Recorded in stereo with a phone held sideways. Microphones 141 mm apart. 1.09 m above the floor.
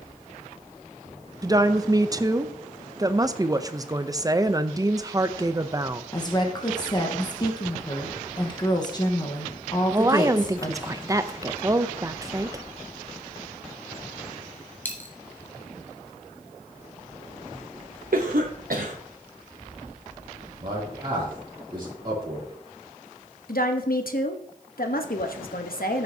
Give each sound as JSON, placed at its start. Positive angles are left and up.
{"t": 1.4, "sound": "a woman speaking", "side_deg": -25, "distance_m": 0.6}
{"t": 6.1, "sound": "a woman speaking", "side_deg": 25, "distance_m": 1.1}
{"t": 9.9, "sound": "a woman speaking", "side_deg": -20, "distance_m": 0.5}
{"t": 14.8, "sound": "a dropped coin", "side_deg": 10, "distance_m": 1.9}
{"t": 18.1, "sound": "a cough", "side_deg": -75, "distance_m": 0.9}
{"t": 20.6, "sound": "a man speaking", "side_deg": -35, "distance_m": 3.0}
{"t": 23.5, "sound": "a woman speaking", "side_deg": 80, "distance_m": 1.0}